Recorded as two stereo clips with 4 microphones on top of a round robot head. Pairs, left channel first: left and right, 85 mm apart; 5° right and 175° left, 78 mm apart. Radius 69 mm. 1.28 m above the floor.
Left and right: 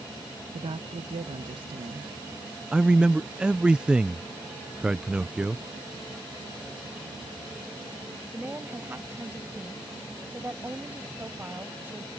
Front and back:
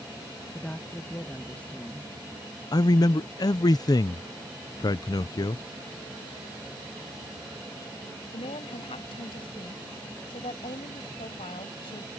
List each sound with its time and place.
0.5 s a woman speaking: 80° right
2.7 s a man speaking: 15° right
8.3 s a woman speaking: 15° right